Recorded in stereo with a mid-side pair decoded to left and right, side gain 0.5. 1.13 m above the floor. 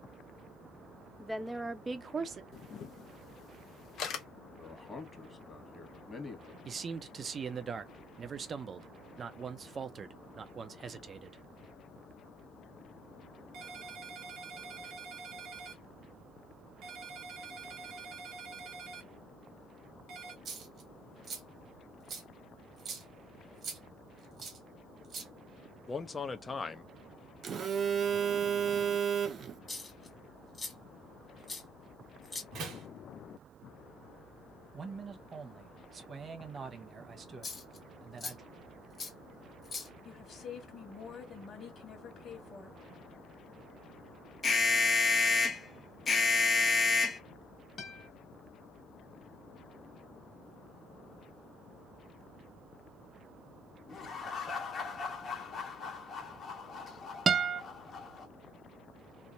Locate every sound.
1.2 s a woman speaking: straight ahead, 0.9 m; by 2.4 s 50° right, 0.7 m
2.5 s a camera shutter: 60° left, 0.8 m
4.6 s a man speaking: 25° left, 1.5 m
6.7 s a man speaking: 40° right, 0.6 m
13.5 s a ringtone: 70° right, 1.6 m
20.4 s a dropped coin: 50° right, 1.2 m
25.9 s a man speaking: 25° left, 0.6 m
27.4 s a phone buzzing: 45° right, 0.8 m
29.7 s a dropped coin: 20° left, 1.4 m
32.5 s a door slam: 65° right, 1.5 m
34.7 s a man speaking: 40° right, 1.1 m
37.4 s a dropped coin: 35° left, 1.5 m
40.0 s a woman speaking: 45° left, 1.7 m
44.4 s an alarm: 30° left, 0.7 m
47.8 s a guitar: 45° left, 1.6 m
53.9 s laughter: 50° left, 1.5 m
57.3 s a guitar: 40° right, 0.5 m